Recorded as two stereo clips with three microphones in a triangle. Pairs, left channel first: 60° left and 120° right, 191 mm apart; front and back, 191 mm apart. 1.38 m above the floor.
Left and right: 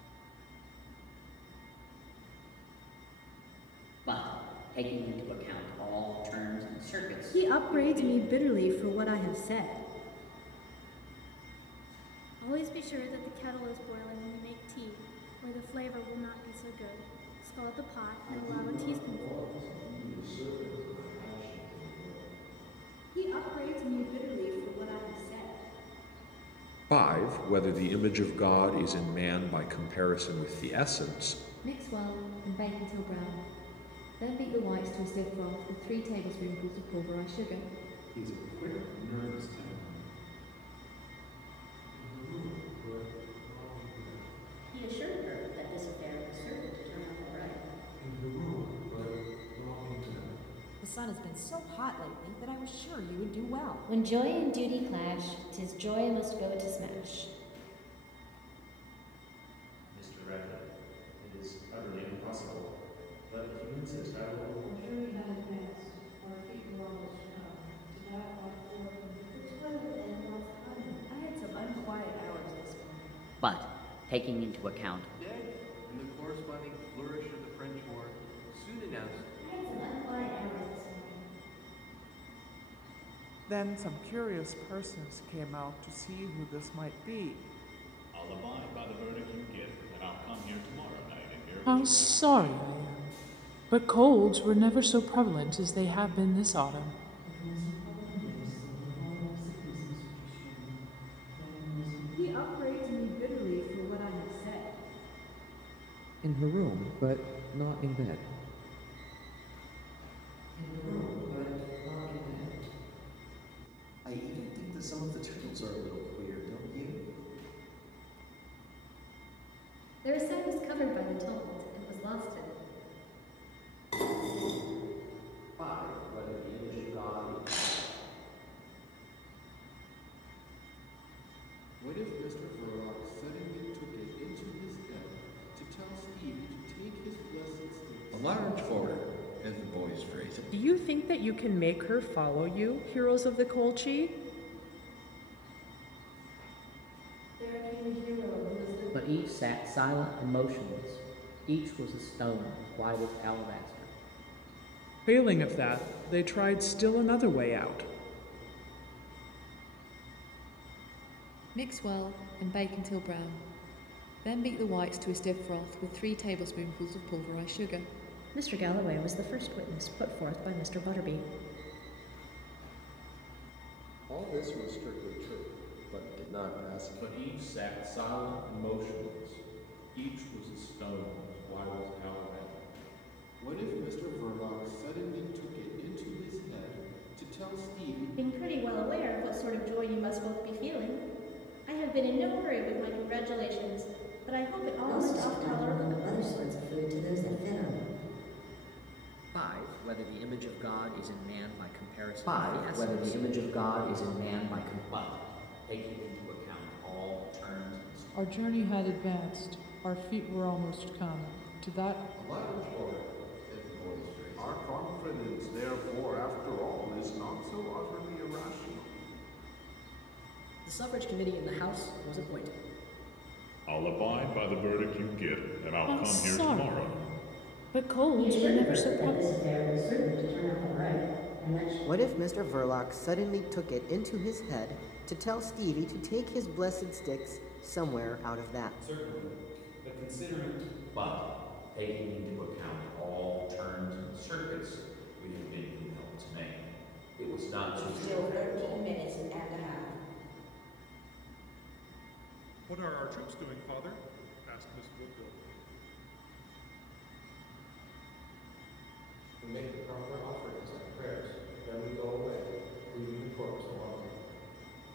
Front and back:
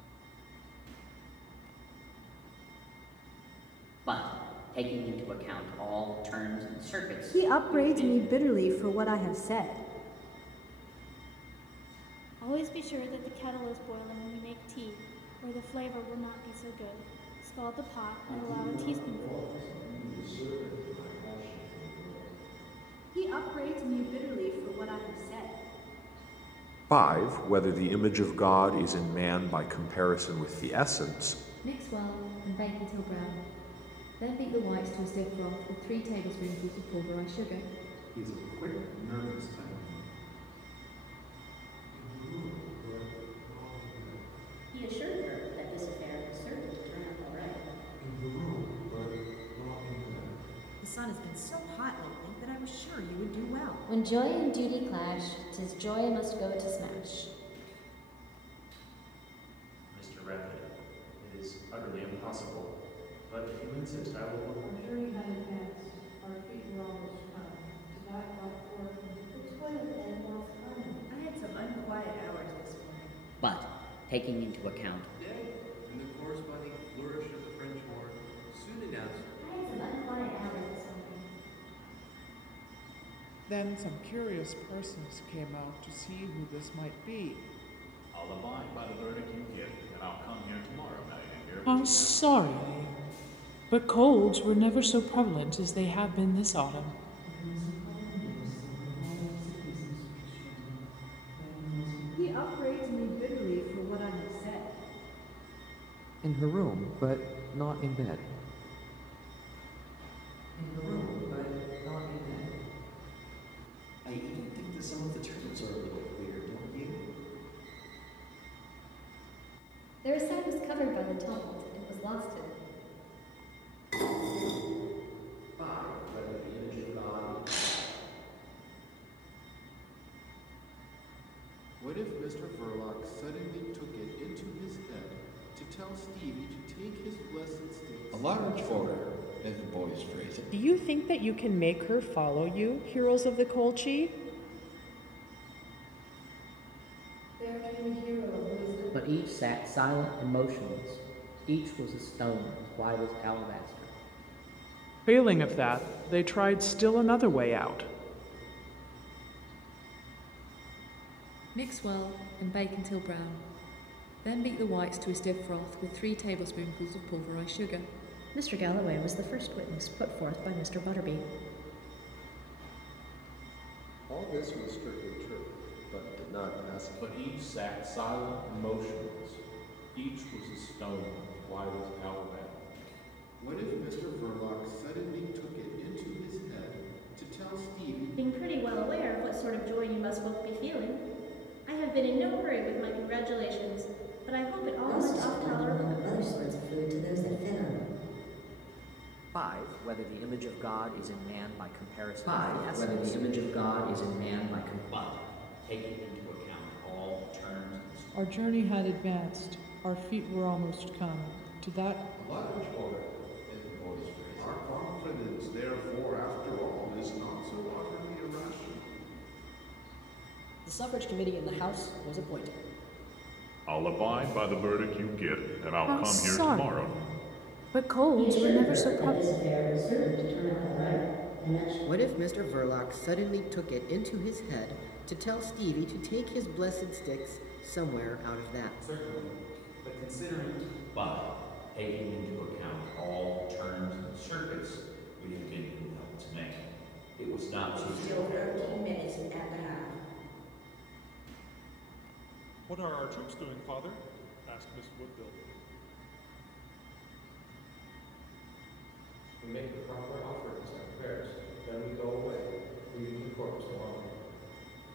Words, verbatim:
But, taking into account all terms and circuits... He upbraids me bitterly for what I have said. Always be sure that the kettle is boiling when you make tea, or the flavor will not be so good. Scald the pot and allow a teaspoonful. He upbraids me bitterly for what I have said. Five, whether the image of God is in man by comparison with the essence. Mix well and bake until brown. Then beat the whites to a stiff froth with three tablespoonfuls of pulverized sugar. He's a quick, nervous type. He assured her that this affair was certain to turn out all right. The sun has been so hot lately that I was sure you would do well. When joy and duty clash, 'tis joy must go to smash. Mister Radcliffe, it is utterly impossible, but if you insist, I will. I'm sure you have advanced. Our feet were almost come. To that our poor the toilet end was coming. I had some unquiet hours this morning. But, taking into account dead and the corresponding flourish of the French war, soon announced. I had some unquiet hours this morning. Then some curious persons came out to see who this might be. I'll abide by the verdict you give, and I'll come here tomorrow night and hear. How sorry, Lane. But colds were never so prevalent as they have been this autumn. He upbraids me bitterly for what I have said. In her room, but not in bed. In her room, but not in bed. I even think that some of the terms are a little queer, don't you? Their side was covered by the tumult and was lost in it. Five, whether the image of God. What if Mister Verloc suddenly took it into his head to tell Stevie to take his blessed sticks? A large photo, as the boys phrase it. Do you think that you can make her follow you, heroes of the Colchi? But each sat silent and motionless. Each was a stone as white as alabaster. Failing of that, they tried still another way out. Mix well and bake until brown. Then beat the whites to a stiff froth with three tablespoonfuls of pulverized sugar. Mister Galloway was the first witness put forth by Mister Butterby. All this was strictly true, but did not pass. But each sat silent and motionless. Each was a stone as white as alabaster. What if Mister Verloc suddenly took it into his head to tell Stevie... Being pretty well aware of what sort of joy you must both be feeling, I have been in no hurry with my congratulations, but I hope it all went off tolerable. Other sorts of food to those that fit on them. Five, whether the image of God is in man by comparison. Five, whether the image of God is in man by comparison. Well, taking into account all terms. Our journey had advanced. Our feet were almost come. To that... A large order. Our confidence, therefore, after all, is not so utterly irrational. The suffrage committee in the House was appointed. I'll abide by the verdict you give, and I'll I'm come here sorry. tomorrow. But colds were never so prevalent. What if Mister Verloc suddenly took it into his head to tell Stevie to take his blessed sticks somewhere out of that? Certainly, but considering, but taking into account all terms and circuits we have been compelled to make, it was not so still thirteen minutes and a half. What are our troops doing, Father? Asked Miss Woodville. We make the proper offerings and prayers, then we go away, leaving the corpse alone.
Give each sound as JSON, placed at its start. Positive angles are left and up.
{"t": 4.1, "sound": "a man speaking", "azimuth_deg": 90, "distance_m": 3.0}
{"t": 7.3, "sound": "a woman speaking", "azimuth_deg": 75, "distance_m": 0.7}
{"t": 12.4, "sound": "a woman speaking", "azimuth_deg": 55, "distance_m": 0.9}
{"t": 18.3, "sound": "a man speaking", "azimuth_deg": -25, "distance_m": 5.5}
{"t": 23.1, "sound": "a woman speaking", "azimuth_deg": 95, "distance_m": 3.0}
{"t": 26.9, "sound": "a man speaking", "azimuth_deg": 75, "distance_m": 0.8}
{"t": 31.6, "sound": "a woman speaking", "azimuth_deg": 30, "distance_m": 1.1}
{"t": 38.1, "sound": "a man speaking", "azimuth_deg": 105, "distance_m": 3.0}
{"t": 41.9, "sound": "a man speaking", "azimuth_deg": -135, "distance_m": 7.5}
{"t": 44.7, "sound": "a woman speaking", "azimuth_deg": -145, "distance_m": 3.5}
{"t": 48.0, "sound": "a man speaking", "azimuth_deg": 35, "distance_m": 5.5}
{"t": 50.8, "sound": "a woman speaking", "azimuth_deg": -5, "distance_m": 1.5}
{"t": 53.9, "sound": "a woman speaking", "azimuth_deg": -65, "distance_m": 2.0}
{"t": 59.9, "sound": "a man speaking", "azimuth_deg": -90, "distance_m": 7.5}
{"t": 64.6, "sound": "a woman speaking", "azimuth_deg": -80, "distance_m": 3.5}
{"t": 69.3, "sound": "a woman speaking", "azimuth_deg": -120, "distance_m": 7.0}
{"t": 71.1, "sound": "a woman speaking", "azimuth_deg": -10, "distance_m": 3.0}
{"t": 73.4, "sound": "a man speaking", "azimuth_deg": -35, "distance_m": 0.7}
{"t": 75.2, "sound": "a man speaking", "azimuth_deg": -25, "distance_m": 2.5}
{"t": 79.4, "sound": "a woman speaking", "azimuth_deg": -60, "distance_m": 6.5}
{"t": 83.5, "sound": "a woman speaking", "azimuth_deg": -40, "distance_m": 0.6}
{"t": 88.1, "sound": "a man speaking", "azimuth_deg": -70, "distance_m": 2.5}
{"t": 91.7, "sound": "a woman speaking", "azimuth_deg": -55, "distance_m": 0.6}
{"t": 97.2, "sound": "a woman speaking", "azimuth_deg": 20, "distance_m": 5.5}
{"t": 102.2, "sound": "a woman speaking", "azimuth_deg": 40, "distance_m": 1.4}
{"t": 106.2, "sound": "a man speaking", "azimuth_deg": -90, "distance_m": 0.6}
{"t": 110.6, "sound": "a man speaking", "azimuth_deg": -75, "distance_m": 7.5}
{"t": 114.0, "sound": "a man speaking", "azimuth_deg": -50, "distance_m": 3.0}
{"t": 120.0, "sound": "a woman speaking", "azimuth_deg": 50, "distance_m": 3.0}
{"t": 123.9, "sound": "dishes clattering", "azimuth_deg": 0, "distance_m": 3.0}
{"t": 125.6, "sound": "a man speaking", "azimuth_deg": 180, "distance_m": 3.5}
{"t": 127.5, "sound": "a camera shutter", "azimuth_deg": -20, "distance_m": 8.0}
{"t": 131.8, "sound": "a man speaking", "azimuth_deg": 90, "distance_m": 3.0}
{"t": 138.1, "sound": "a man speaking", "azimuth_deg": -125, "distance_m": 1.7}
{"t": 140.5, "sound": "a woman speaking", "azimuth_deg": 50, "distance_m": 0.6}
{"t": 147.4, "sound": "a woman speaking", "azimuth_deg": -140, "distance_m": 7.0}
{"t": 148.9, "sound": "a man speaking", "azimuth_deg": -150, "distance_m": 0.7}
{"t": 155.1, "sound": "a woman speaking", "azimuth_deg": 85, "distance_m": 0.6}
{"t": 161.6, "sound": "a woman speaking", "azimuth_deg": 20, "distance_m": 0.8}
{"t": 168.3, "sound": "a woman speaking", "azimuth_deg": -150, "distance_m": 1.0}
{"t": 174.1, "sound": "a man speaking", "azimuth_deg": -60, "distance_m": 2.5}
{"t": 177.0, "sound": "a man speaking", "azimuth_deg": 60, "distance_m": 2.0}
{"t": 183.4, "sound": "a man speaking", "azimuth_deg": 5, "distance_m": 3.5}
{"t": 188.2, "sound": "a woman speaking", "azimuth_deg": -160, "distance_m": 3.0}
{"t": 194.8, "sound": "a woman speaking", "azimuth_deg": -150, "distance_m": 4.0}
{"t": 199.3, "sound": "a man speaking", "azimuth_deg": -105, "distance_m": 1.2}
{"t": 202.3, "sound": "a man speaking", "azimuth_deg": -15, "distance_m": 1.6}
{"t": 204.9, "sound": "a man speaking", "azimuth_deg": -50, "distance_m": 3.5}
{"t": 208.1, "sound": "a woman speaking", "azimuth_deg": 120, "distance_m": 1.0}
{"t": 212.2, "sound": "a man speaking", "azimuth_deg": -50, "distance_m": 5.5}
{"t": 214.4, "sound": "a man speaking", "azimuth_deg": -15, "distance_m": 3.0}
{"t": 220.7, "sound": "a man speaking", "azimuth_deg": 60, "distance_m": 1.6}
{"t": 223.7, "sound": "a man speaking", "azimuth_deg": 100, "distance_m": 1.6}
{"t": 225.9, "sound": "a woman speaking", "azimuth_deg": 105, "distance_m": 0.6}
{"t": 228.2, "sound": "a woman speaking", "azimuth_deg": -45, "distance_m": 7.0}
{"t": 231.8, "sound": "a man speaking", "azimuth_deg": -15, "distance_m": 0.8}
{"t": 238.8, "sound": "a man speaking", "azimuth_deg": -75, "distance_m": 5.0}
{"t": 240.9, "sound": "a man speaking", "azimuth_deg": -55, "distance_m": 7.0}
{"t": 247.8, "sound": "a woman speaking", "azimuth_deg": 180, "distance_m": 5.0}
{"t": 252.7, "sound": "a man speaking", "azimuth_deg": 60, "distance_m": 1.3}
{"t": 259.4, "sound": "a man speaking", "azimuth_deg": -55, "distance_m": 4.5}